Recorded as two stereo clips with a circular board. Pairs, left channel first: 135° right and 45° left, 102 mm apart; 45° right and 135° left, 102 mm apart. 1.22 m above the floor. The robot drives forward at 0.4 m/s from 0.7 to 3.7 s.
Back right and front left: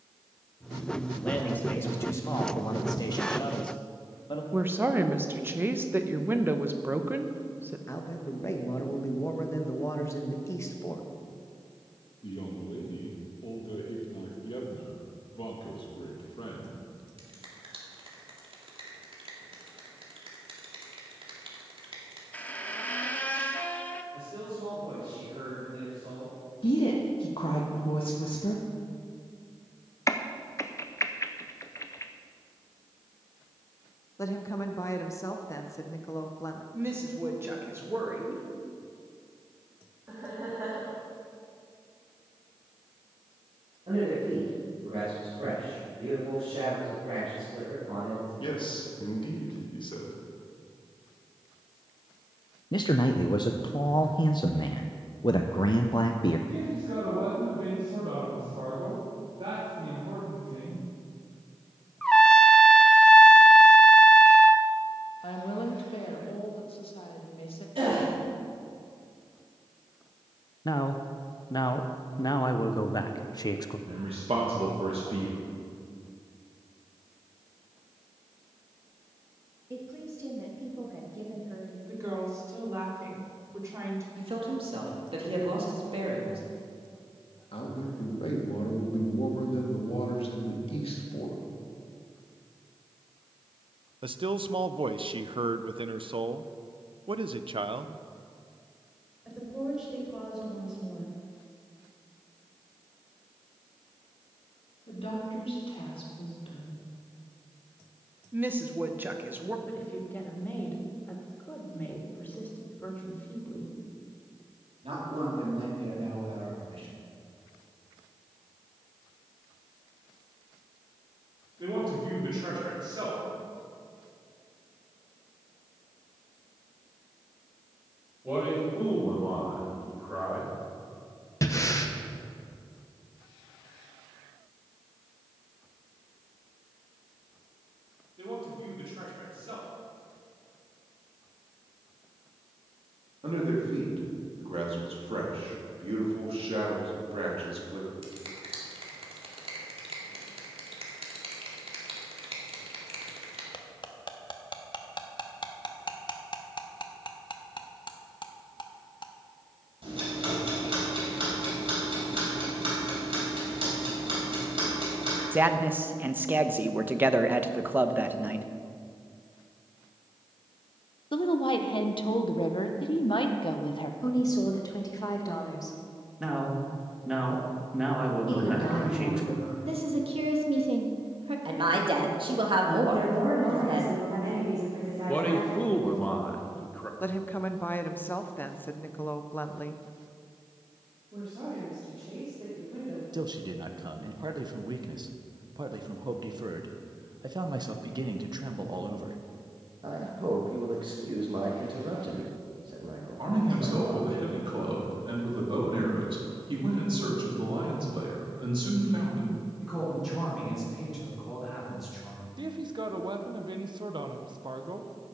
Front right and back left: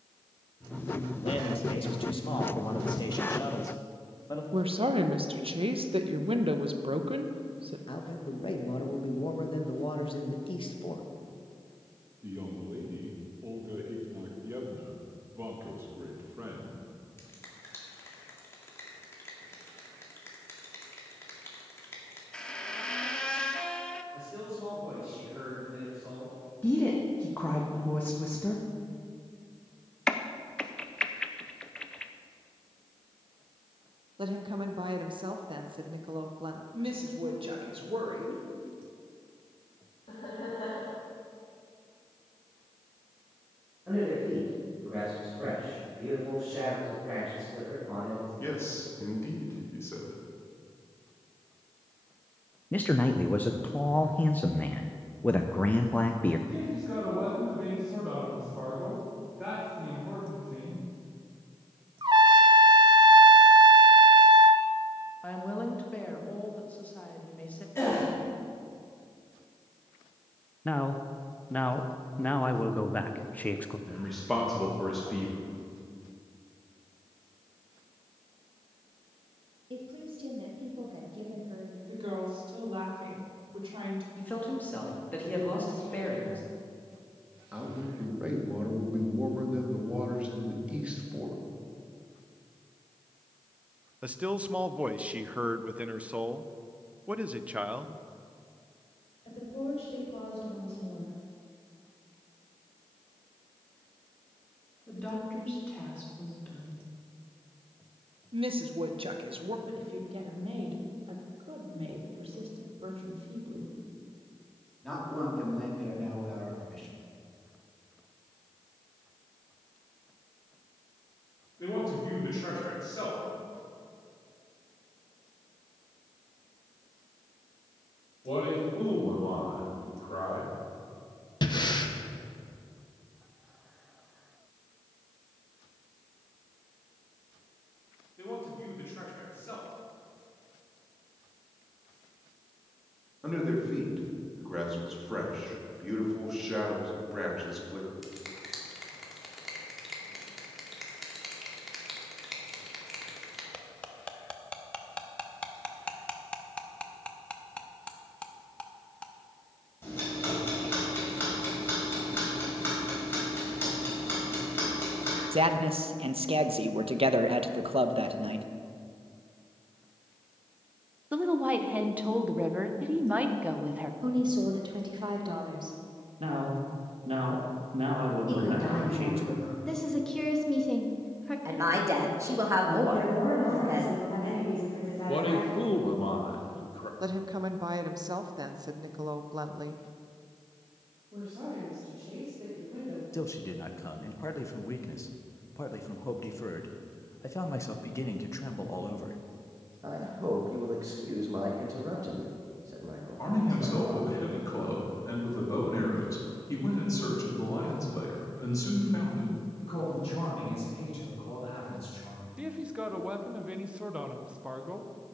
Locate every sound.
1.2 s a man speaking: 60° right, 1.6 m; by 4.4 s 100° right, 1.4 m
4.5 s a woman speaking: 110° left, 0.8 m
7.9 s a man speaking: 75° right, 1.3 m
12.2 s a man speaking: 160° right, 1.9 m
17.2 s a finger snap: 20° left, 2 m
22.3 s a squeak: 110° right, 0.7 m
24.1 s a man speaking: 60° left, 3 m
26.6 s a woman speaking: 115° right, 1.1 m
30.1 s a crack: 120° right, 0.6 m
34.2 s a woman speaking: 170° left, 0.7 m
36.7 s a woman speaking: 110° left, 2 m
40.1 s laughter: 25° right, 2 m
43.9 s a man speaking: 55° left, 4.5 m
48.4 s a man speaking: 110° right, 1.7 m
52.7 s a man speaking: 115° right, 0.5 m
56.5 s a man speaking: 55° left, 2.5 m
62.0 s a trumpet: 145° left, 0.6 m
65.2 s a woman speaking: 120° right, 1.5 m
67.8 s a gasp: 20° left, 2.5 m
70.7 s a man speaking: 115° right, 0.7 m
73.9 s a man speaking: 45° left, 1.2 m
79.7 s a woman speaking: 100° left, 1.8 m
81.9 s a woman speaking: 105° left, 2.5 m
84.2 s a man speaking: 30° left, 2.5 m
87.5 s a man speaking: 145° right, 1.8 m
94.0 s a man speaking: 60° left, 0.5 m
99.2 s a woman speaking: 40° right, 5 m
104.9 s a woman speaking: 120° right, 4 m
108.3 s a woman speaking: 115° left, 1.0 m
109.7 s a woman speaking: 155° left, 2 m
114.8 s a man speaking: 45° left, 3.5 m
121.6 s a man speaking: 10° left, 3.5 m
128.2 s a man speaking: 35° right, 4.5 m
131.4 s breathing: 80° right, 0.9 m
138.2 s a man speaking: 25° left, 3.5 m
143.2 s a man speaking: 50° left, 2.5 m
148.0 s a finger snap: 45° left, 2 m
153.5 s cutlery clinking: 120° right, 0.8 m
159.8 s ticking: 25° left, 4.5 m
165.3 s a man speaking: 115° left, 0.7 m
171.1 s a woman speaking: 150° right, 0.8 m
174.0 s a woman speaking: 175° left, 1.6 m
176.2 s a man speaking: 125° left, 2 m
178.3 s a woman speaking: 105° right, 4.5 m
179.7 s a woman speaking: 40° left, 1.5 m
181.4 s a woman speaking: 75° left, 1.4 m
182.8 s a woman speaking: straight ahead, 2.5 m
185.1 s a man speaking: 60° right, 1.2 m
187.0 s a woman speaking: 160° left, 0.6 m
191.1 s a woman speaking: 85° left, 3 m
193.1 s a man speaking: 10° left, 0.9 m
199.8 s a man speaking: 80° left, 1.1 m
203.2 s a man speaking: 10° left, 2.5 m
209.6 s a man speaking: 45° right, 3 m
212.4 s a man speaking: 60° left, 0.9 m